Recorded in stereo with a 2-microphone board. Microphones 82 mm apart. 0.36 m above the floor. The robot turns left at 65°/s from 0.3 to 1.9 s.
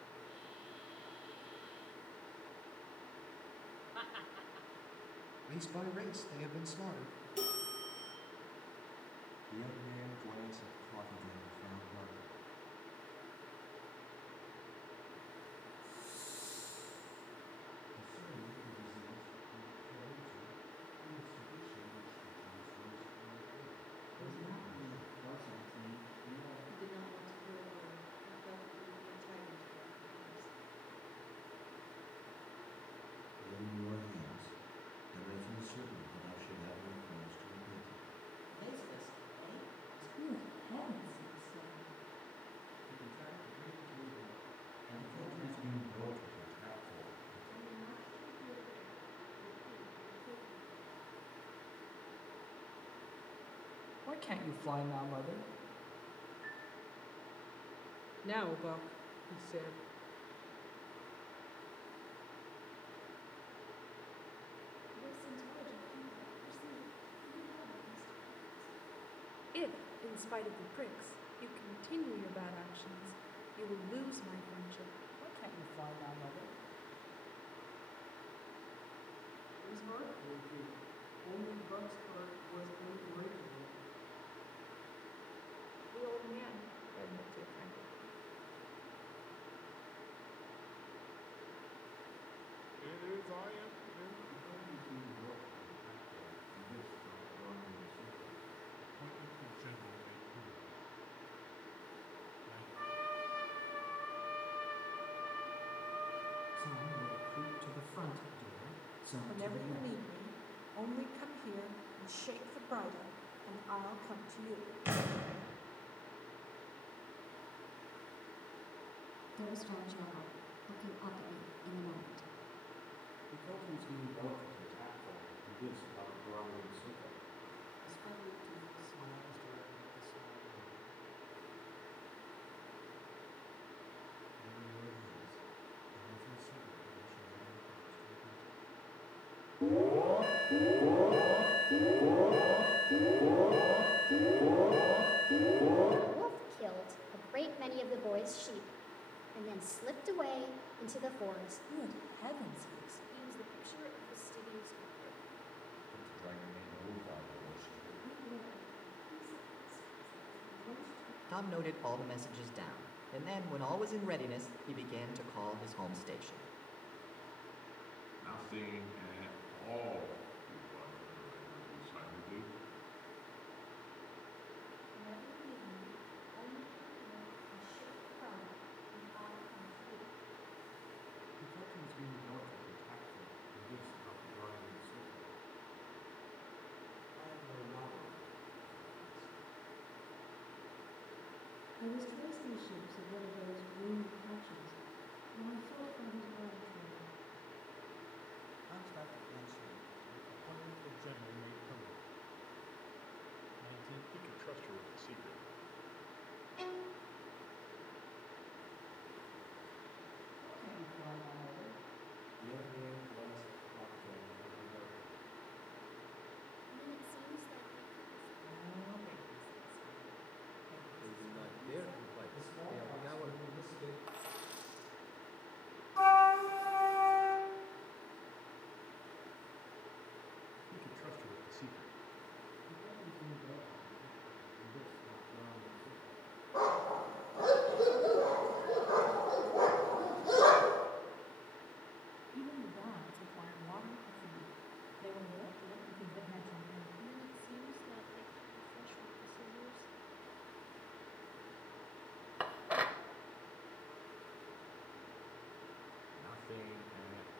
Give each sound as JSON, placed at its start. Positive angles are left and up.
{"t": 4.0, "sound": "laughter", "side_deg": -15, "distance_m": 1.6}
{"t": 5.5, "sound": "a man speaking", "side_deg": -5, "distance_m": 2.5}
{"t": 7.4, "sound": "a bell", "side_deg": 5, "distance_m": 6.5}
{"t": 9.5, "sound": "a man speaking", "side_deg": 45, "distance_m": 2.5}
{"t": 15.8, "sound": "a hiss", "side_deg": 30, "distance_m": 5.0}
{"t": 17.9, "sound": "a man speaking", "side_deg": 70, "distance_m": 3.5}
{"t": 24.1, "sound": "a man speaking", "side_deg": 65, "distance_m": 3.5}
{"t": 26.7, "sound": "a woman speaking", "side_deg": -15, "distance_m": 5.0}
{"t": 33.4, "sound": "a man speaking", "side_deg": 25, "distance_m": 4.0}
{"t": 38.5, "sound": "a man speaking", "side_deg": 60, "distance_m": 6.5}
{"t": 40.2, "sound": "a woman speaking", "side_deg": 55, "distance_m": 7.0}
{"t": 42.9, "sound": "a man speaking", "side_deg": -20, "distance_m": 7.0}
{"t": 45.0, "sound": "a man speaking", "side_deg": -25, "distance_m": 5.5}
{"t": 47.5, "sound": "a woman speaking", "side_deg": -15, "distance_m": 4.0}
{"t": 54.1, "sound": "a man speaking", "side_deg": 5, "distance_m": 1.2}
{"t": 56.4, "sound": "a piano", "side_deg": -20, "distance_m": 1.8}
{"t": 58.2, "sound": "a woman speaking", "side_deg": 5, "distance_m": 0.8}
{"t": 65.0, "sound": "a woman speaking", "side_deg": 60, "distance_m": 4.0}
{"t": 69.5, "sound": "a woman speaking", "side_deg": 20, "distance_m": 0.9}
{"t": 75.2, "sound": "a man speaking", "side_deg": 30, "distance_m": 1.7}
{"t": 79.6, "sound": "a woman speaking", "side_deg": 70, "distance_m": 2.5}
{"t": 85.9, "sound": "a woman speaking", "side_deg": 20, "distance_m": 1.1}
{"t": 92.8, "sound": "a man speaking", "side_deg": -10, "distance_m": 0.9}
{"t": 94.3, "sound": "a man speaking", "side_deg": -15, "distance_m": 3.5}
{"t": 98.8, "sound": "a man speaking", "side_deg": -50, "distance_m": 1.7}
{"t": 102.8, "sound": "a trumpet", "side_deg": -20, "distance_m": 8.0}
{"t": 106.6, "sound": "a man speaking", "side_deg": 20, "distance_m": 3.5}
{"t": 109.3, "sound": "a woman speaking", "side_deg": -40, "distance_m": 1.6}
{"t": 114.8, "sound": "an explosion", "side_deg": -30, "distance_m": 0.8}
{"t": 119.4, "sound": "a woman speaking", "side_deg": 65, "distance_m": 2.5}
{"t": 123.3, "sound": "a man speaking", "side_deg": 25, "distance_m": 8.0}
{"t": 127.8, "sound": "a man speaking", "side_deg": 70, "distance_m": 2.5}
{"t": 134.4, "sound": "a man speaking", "side_deg": -35, "distance_m": 3.5}
{"t": 139.6, "sound": "an alarm", "side_deg": -10, "distance_m": 6.5}
{"t": 146.1, "sound": "a woman speaking", "side_deg": -10, "distance_m": 1.1}
{"t": 151.7, "sound": "a woman speaking", "side_deg": 40, "distance_m": 1.4}
{"t": 153.1, "sound": "a woman speaking", "side_deg": 25, "distance_m": 1.2}
{"t": 155.9, "sound": "a man speaking", "side_deg": -45, "distance_m": 1.7}
{"t": 158.0, "sound": "a woman speaking", "side_deg": 35, "distance_m": 8.5}
{"t": 161.3, "sound": "a man speaking", "side_deg": -15, "distance_m": 1.1}
{"t": 168.2, "sound": "a man speaking", "side_deg": -10, "distance_m": 4.0}
{"t": 174.9, "sound": "a woman speaking", "side_deg": -5, "distance_m": 2.0}
{"t": 181.4, "sound": "a man speaking", "side_deg": 20, "distance_m": 3.5}
{"t": 187.2, "sound": "a man speaking", "side_deg": -10, "distance_m": 10.0}
{"t": 191.8, "sound": "a woman speaking", "side_deg": 55, "distance_m": 4.5}
{"t": 198.7, "sound": "a man speaking", "side_deg": -45, "distance_m": 2.5}
{"t": 200.3, "sound": "a man speaking", "side_deg": -50, "distance_m": 1.3}
{"t": 204.1, "sound": "a man speaking", "side_deg": 10, "distance_m": 1.0}
{"t": 206.6, "sound": "a violin", "side_deg": 5, "distance_m": 0.8}
{"t": 210.4, "sound": "a man speaking", "side_deg": 15, "distance_m": 6.5}
{"t": 212.4, "sound": "a man speaking", "side_deg": 5, "distance_m": 8.5}
{"t": 216.7, "sound": "a woman speaking", "side_deg": 25, "distance_m": 1.2}
{"t": 218.4, "sound": "a woman speaking", "side_deg": -20, "distance_m": 2.0}
{"t": 221.0, "sound": "a man speaking", "side_deg": -15, "distance_m": 1.2}
{"t": 222.3, "sound": "a man speaking", "side_deg": 10, "distance_m": 9.0}
{"t": 224.1, "sound": "a dropped coin", "side_deg": -20, "distance_m": 2.5}
{"t": 226.0, "sound": "a flute", "side_deg": 40, "distance_m": 0.8}
{"t": 230.7, "sound": "a man speaking", "side_deg": -40, "distance_m": 3.0}
{"t": 232.7, "sound": "a man speaking", "side_deg": 25, "distance_m": 4.0}
{"t": 236.5, "sound": "a dog barking", "side_deg": 50, "distance_m": 4.0}
{"t": 242.3, "sound": "a woman speaking", "side_deg": 15, "distance_m": 2.0}
{"t": 247.0, "sound": "a woman speaking", "side_deg": -20, "distance_m": 1.2}
{"t": 252.4, "sound": "dishes clattering", "side_deg": -20, "distance_m": 0.8}
{"t": 256.2, "sound": "a man speaking", "side_deg": -35, "distance_m": 1.0}